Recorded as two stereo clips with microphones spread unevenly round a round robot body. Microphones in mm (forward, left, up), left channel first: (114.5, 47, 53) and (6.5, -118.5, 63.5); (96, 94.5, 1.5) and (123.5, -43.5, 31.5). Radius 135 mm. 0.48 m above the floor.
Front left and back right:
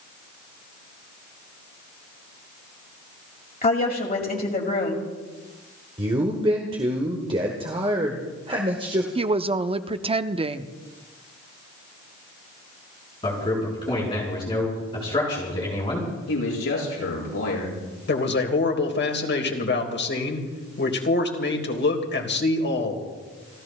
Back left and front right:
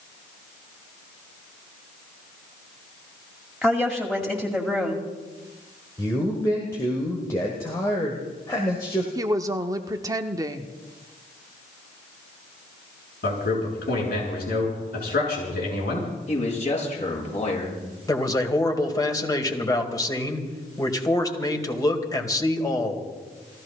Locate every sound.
3.6 s a woman speaking: 15° left, 2.5 m
6.0 s a man speaking: 170° left, 1.5 m
9.2 s a woman speaking: 145° right, 0.8 m
13.2 s a man speaking: 125° left, 7.5 m
16.3 s a man speaking: 65° left, 9.5 m
18.1 s a man speaking: 40° left, 3 m